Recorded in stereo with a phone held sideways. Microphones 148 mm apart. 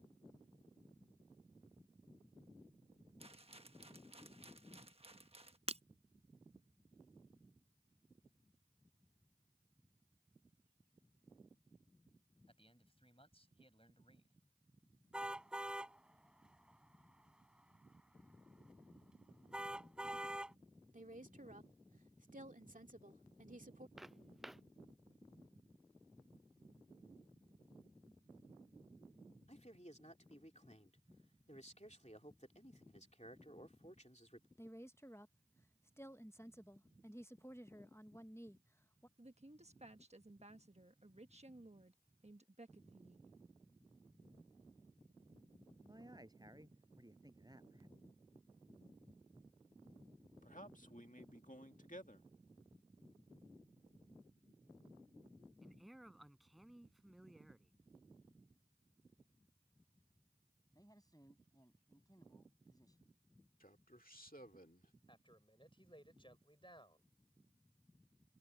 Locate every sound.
3.2 s a rattle: 40° right (ahead or behind)
5.7 s breaking glass: 40° right (ahead or behind)
12.5 s a man speaking: 35° left (ahead or behind)
15.1 s a car horn: 5° right (ahead or behind)
20.9 s a woman speaking: 55° right (ahead or behind)
24.0 s footsteps: centre (ahead or behind)
29.5 s a man speaking: 45° left (ahead or behind)
34.6 s a woman speaking: 15° left (ahead or behind)
39.2 s a woman speaking: 45° right (ahead or behind)
45.9 s a man speaking: 25° right (ahead or behind)
50.4 s a man speaking: 55° left (ahead or behind)
55.6 s a man speaking: centre (ahead or behind)
60.8 s a man speaking: 25° left (ahead or behind)
63.6 s a man speaking: 65° left (ahead or behind)
65.1 s a man speaking: 35° left (ahead or behind)